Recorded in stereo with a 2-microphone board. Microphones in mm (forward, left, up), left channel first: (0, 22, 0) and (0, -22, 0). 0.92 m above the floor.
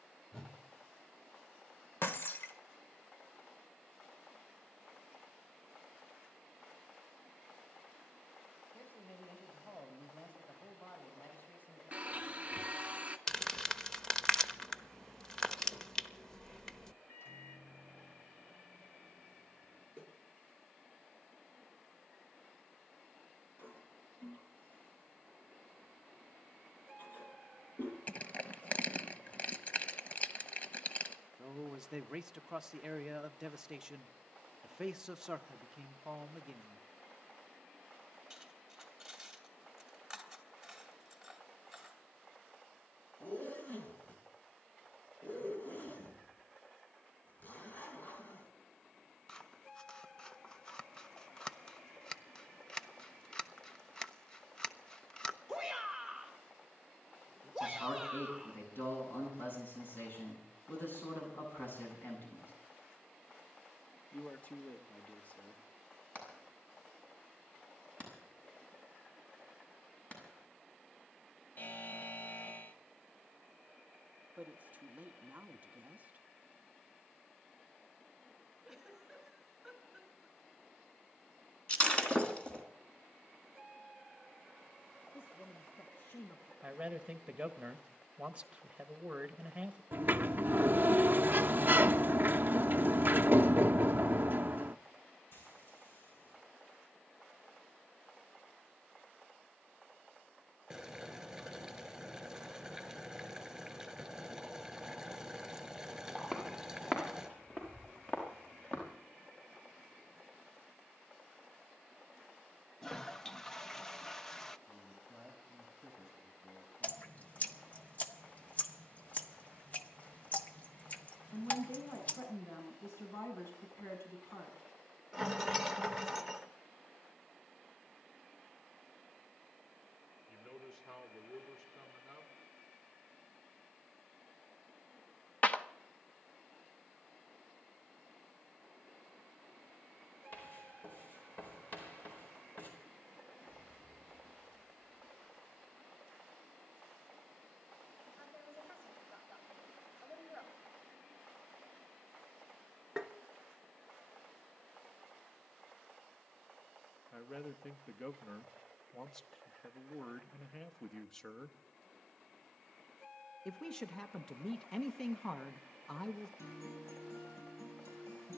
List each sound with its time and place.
0.3 s a whoosh: 15° left (ahead or behind), 1.8 m
2.0 s breaking glass: 60° left (ahead or behind), 1.6 m
8.7 s a man speaking: 50° left (ahead or behind), 4 m
11.9 s a blender: 30° right (ahead or behind), 1.4 m
13.3 s crumpling: 15° left (ahead or behind), 0.8 m
17.1 s a microwave: 80° left, 2 m
20.0 s a splash: 25° left (ahead or behind), 9 m
23.6 s a toilet flushing: 45° left (ahead or behind), 6 m
28.1 s crushing: 40° left (ahead or behind), 1.0 m
31.4 s a man speaking: 15° right (ahead or behind), 0.8 m
38.3 s cutlery clinking: 5° right (ahead or behind), 2.5 m
43.2 s a zipper: 45° left (ahead or behind), 3.5 m
49.3 s scissors: 20° left (ahead or behind), 0.7 m
55.5 s a shout: 5° left (ahead or behind), 2.5 m
57.6 s a man speaking: 55° left (ahead or behind), 9 m
64.1 s a man speaking: 40° left (ahead or behind), 1.6 m
66.2 s hammering: 35° left (ahead or behind), 7 m
71.6 s a buzzer: 50° left (ahead or behind), 1.2 m
74.4 s a woman speaking: 40° right (ahead or behind), 1.1 m
78.6 s a giggle: centre (ahead or behind), 5.5 m
81.7 s breaking glass: 25° left (ahead or behind), 3 m
85.1 s a woman speaking: 60° left (ahead or behind), 1.1 m
86.6 s a man speaking: 25° right (ahead or behind), 1.2 m
89.9 s a sliding door: 50° right (ahead or behind), 0.5 m
95.3 s frying: 60° left (ahead or behind), 5.5 m
100.7 s boiling: 10° right (ahead or behind), 4 m
106.3 s footsteps: 25° left (ahead or behind), 6 m; by 108.8 s 30° left (ahead or behind), 7 m
112.8 s a toilet flushing: 15° left (ahead or behind), 0.5 m
114.7 s a man speaking: 5° right (ahead or behind), 6.5 m
116.8 s dripping: 35° left (ahead or behind), 1.1 m
121.3 s a woman speaking: 80° left, 6.5 m
125.1 s a rattle: centre (ahead or behind), 2.0 m
130.3 s a man speaking: 5° left (ahead or behind), 3 m
135.4 s a clap: 35° left (ahead or behind), 0.9 m
140.3 s writing: 45° left (ahead or behind), 4.5 m
143.5 s an explosion: 35° left (ahead or behind), 10 m
148.2 s a woman speaking: 20° left (ahead or behind), 5 m
153.0 s tapping: 15° right (ahead or behind), 0.8 m
157.1 s a man speaking: 10° left (ahead or behind), 0.8 m
163.4 s a woman speaking: 15° left (ahead or behind), 0.8 m
166.4 s a guitar: 80° left, 7 m